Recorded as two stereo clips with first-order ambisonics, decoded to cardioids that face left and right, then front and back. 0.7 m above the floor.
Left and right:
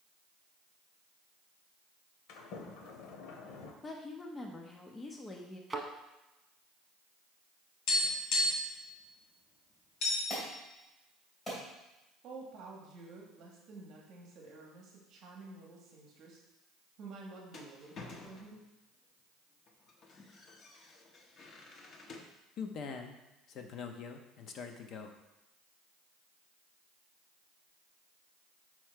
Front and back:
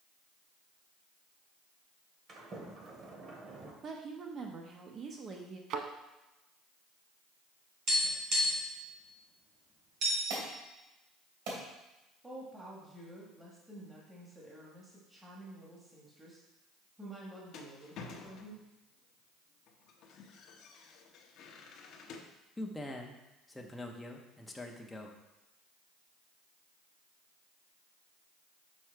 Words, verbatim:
But he remembered how easily he had... Oh, par Dieu, less than nothing, said Aramis, a charming little seamstress, whom I love dearly. Too bad, said Pinocchio, and started to go.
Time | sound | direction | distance
2.3 | a sliding door | 115° left | 1.0 m
3.8 | a woman speaking | 150° left | 0.6 m
5.7 | a thud | 170° right | 0.8 m
7.9 | tapping | 125° left | 2.5 m
10.3 | an alarm | 165° left | 2.5 m
12.2 | a woman speaking | 105° right | 1.3 m
17.5 | a rattle | 40° left | 0.8 m
22.6 | a man speaking | 80° left | 0.6 m